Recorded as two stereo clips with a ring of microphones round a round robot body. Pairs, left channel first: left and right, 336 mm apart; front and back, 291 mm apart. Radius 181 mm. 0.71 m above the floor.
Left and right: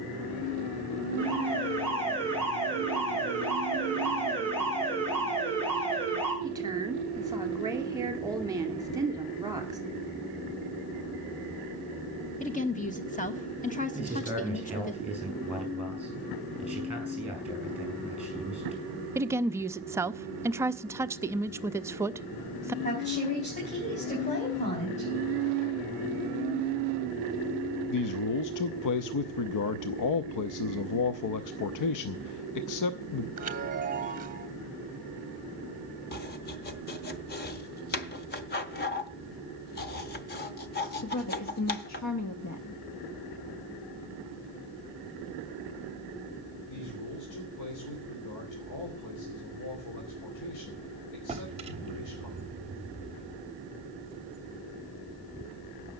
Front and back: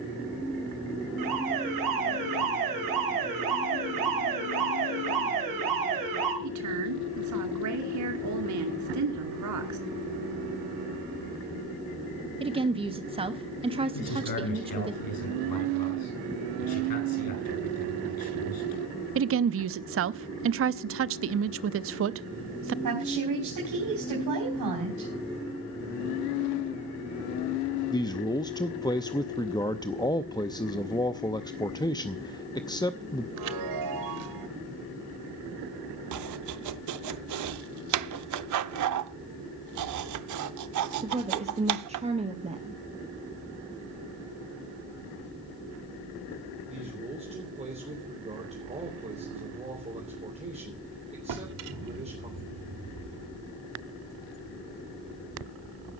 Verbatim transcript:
He turned and saw a gray-haired old man extended on the rocks. It again views itself and tries to touch the image with it. Isn't like us, but she can't see after everything she used to. It again views itself and tries to touch the image with its foot. How could she reach the keys to play upon it? These rules took place with regard to all places of lawful exportation, except the... The brother is the most charming of men. These rules took place with regard to all places of lawful exportation, except the British Company.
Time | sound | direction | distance
1.2 | an alarm | 175° left | 6 m
6.4 | a woman speaking | 170° right | 2.5 m
12.4 | a woman speaking | 130° left | 1.1 m
13.9 | a man speaking | 5° right | 6 m
19.1 | a woman speaking | 170° right | 0.5 m
22.8 | a woman speaking | 160° left | 4.5 m
27.9 | a man speaking | 75° left | 0.7 m
33.4 | a chime | 160° right | 1.0 m
36.1 | chopping | 155° left | 0.7 m
41.0 | a woman speaking | 115° left | 1.4 m
46.7 | a man speaking | 115° left | 3.5 m
51.3 | a drawer | 165° right | 1.0 m